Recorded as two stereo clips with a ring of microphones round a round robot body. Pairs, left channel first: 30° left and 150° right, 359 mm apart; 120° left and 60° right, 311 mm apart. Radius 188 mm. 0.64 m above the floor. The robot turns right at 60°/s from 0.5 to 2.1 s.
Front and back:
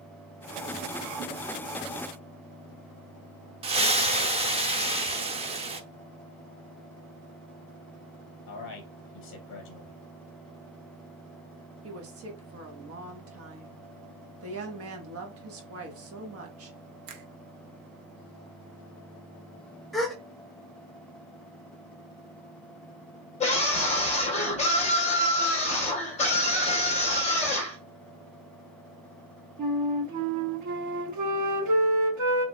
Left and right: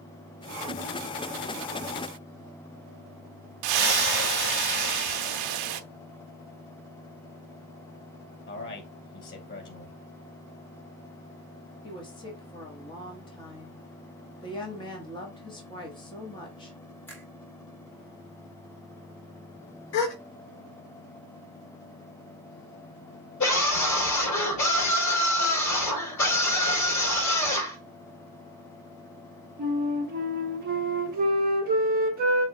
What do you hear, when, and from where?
3.6 s a splash: 75° right, 0.6 m
8.5 s a man speaking: 70° left, 3 m
11.8 s a woman speaking: 170° right, 1.2 m
17.1 s a finger snap: 155° right, 1.3 m
19.9 s a gasp: 120° left, 0.9 m
23.4 s a scream: 100° left, 3.5 m
29.6 s a flute: 120° right, 1.3 m